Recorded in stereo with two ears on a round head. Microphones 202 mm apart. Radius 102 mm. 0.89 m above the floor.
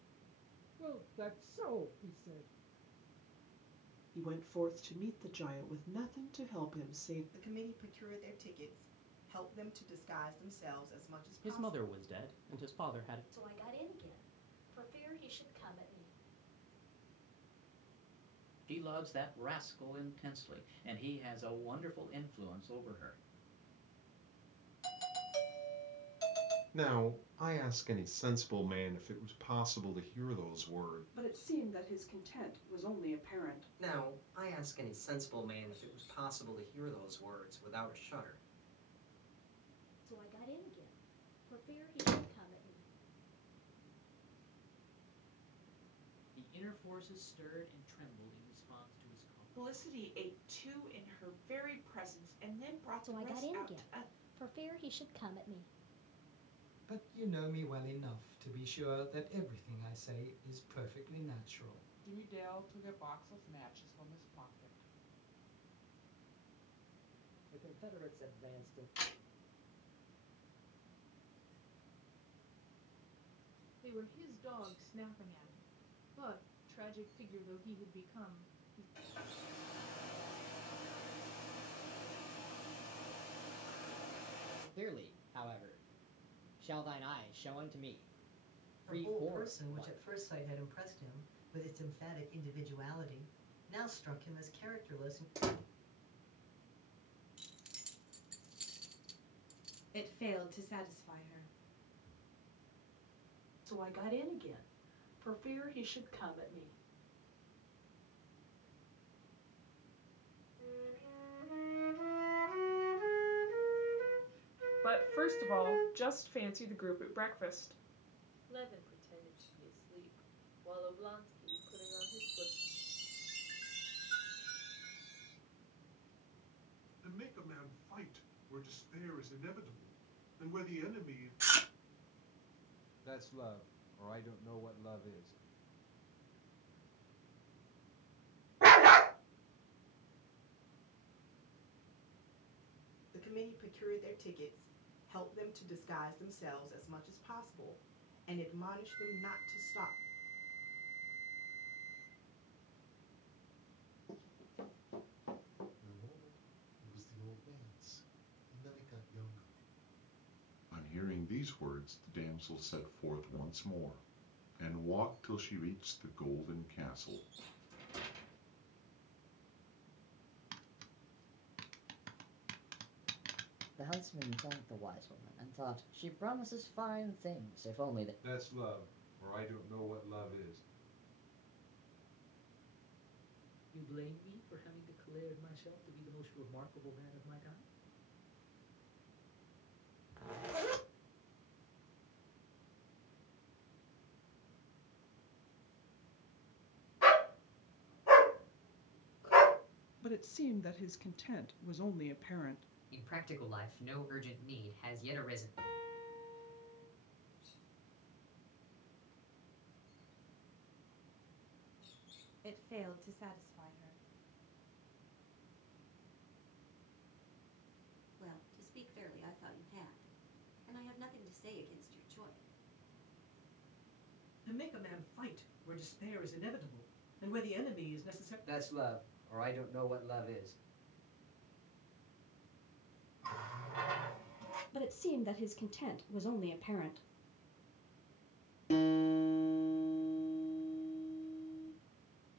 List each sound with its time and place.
0.8 s a woman speaking: 25° right (ahead or behind), 0.6 m
4.2 s a woman speaking: centre (ahead or behind), 1.2 m
7.3 s a woman speaking: 40° right (ahead or behind), 1.7 m
11.4 s a woman speaking: 25° right (ahead or behind), 0.6 m
13.3 s a woman speaking: 75° right (ahead or behind), 3 m
18.7 s a man speaking: 35° right (ahead or behind), 1.4 m
24.8 s a doorbell: 15° left (ahead or behind), 1.3 m
26.7 s a man speaking: 35° right (ahead or behind), 1.0 m
31.1 s a woman speaking: 70° left (ahead or behind), 2.5 m
33.8 s a man speaking: 80° right, 2.5 m
40.1 s a woman speaking: 45° left (ahead or behind), 1.8 m
42.0 s a door slam: 40° right (ahead or behind), 0.6 m
46.4 s a man speaking: 65° left (ahead or behind), 1.4 m
49.5 s a woman speaking: 30° right (ahead or behind), 2.5 m
53.0 s a woman speaking: 20° right (ahead or behind), 0.7 m
56.9 s a man speaking: 70° right (ahead or behind), 1.8 m
62.0 s a woman speaking: 20° left (ahead or behind), 1.6 m
67.5 s a man speaking: 25° right (ahead or behind), 0.9 m
69.0 s a camera shutter: 75° left (ahead or behind), 2.5 m
73.8 s a woman speaking: 15° right (ahead or behind), 0.9 m
79.0 s a hair dryer: 35° left (ahead or behind), 2.5 m
84.8 s a man speaking: 20° right (ahead or behind), 0.6 m
88.9 s a man speaking: 85° right, 3 m
95.3 s a door slam: 15° right (ahead or behind), 1.5 m
97.4 s keys jangling: 5° right (ahead or behind), 0.6 m
99.9 s a woman speaking: 35° left (ahead or behind), 1.6 m
103.7 s a woman speaking: 70° right (ahead or behind), 3 m
110.6 s a flute: 85° right, 3 m
114.8 s a woman speaking: 10° left (ahead or behind), 1.2 m
118.5 s a woman speaking: 30° right (ahead or behind), 2 m
121.5 s a chime: 25° right (ahead or behind), 2.5 m
127.0 s a man speaking: 70° right (ahead or behind), 3 m
131.4 s chewing: 10° right (ahead or behind), 0.8 m
133.1 s a man speaking: 15° left (ahead or behind), 0.6 m
138.6 s a dog barking: 45° right (ahead or behind), 0.6 m
143.1 s a woman speaking: 65° left (ahead or behind), 1.7 m
148.9 s a flute: 15° right (ahead or behind), 1.2 m
154.1 s running footsteps: 15° left (ahead or behind), 1.0 m; by 155.7 s 70° left (ahead or behind), 2.5 m
155.8 s a man speaking: 35° right (ahead or behind), 3 m
160.7 s a man speaking: 75° left (ahead or behind), 1.2 m
167.4 s a rattle: 20° right (ahead or behind), 1.4 m
170.5 s tapping: 40° right (ahead or behind), 0.6 m
173.8 s a man speaking: 10° right (ahead or behind), 0.7 m
178.2 s a man speaking: 65° right (ahead or behind), 1.7 m
183.7 s a man speaking: 55° left (ahead or behind), 1.9 m
190.2 s a zipper: 10° right (ahead or behind), 0.9 m
197.0 s a dog barking: 80° left, 2.5 m
200.0 s a woman speaking: 50° left (ahead or behind), 0.5 m
202.9 s a man speaking: 60° left (ahead or behind), 1.7 m
205.6 s a piano: 20° right (ahead or behind), 1.2 m
212.4 s a woman speaking: 10° right (ahead or behind), 1.0 m
218.2 s a woman speaking: 30° right (ahead or behind), 3 m
224.5 s a man speaking: 60° left (ahead or behind), 1.7 m
228.5 s a man speaking: 50° right (ahead or behind), 2.5 m
233.2 s a running tap: 85° right, 3 m
234.7 s a woman speaking: 30° left (ahead or behind), 0.9 m
238.7 s a guitar: 30° left (ahead or behind), 1.2 m